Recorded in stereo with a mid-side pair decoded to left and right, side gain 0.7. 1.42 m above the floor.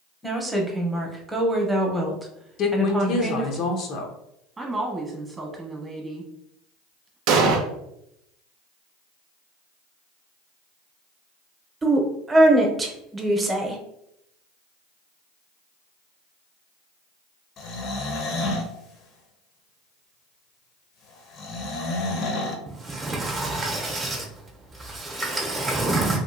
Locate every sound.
0.2 s a woman speaking: 10° right, 0.8 m
2.6 s a woman speaking: 55° left, 0.6 m
4.6 s a woman speaking: 20° right, 1.0 m
7.3 s an explosion: 70° right, 0.6 m
11.8 s a woman speaking: 15° right, 0.8 m
17.6 s snoring: 50° left, 0.7 m
22.7 s a sliding door: 20° right, 0.7 m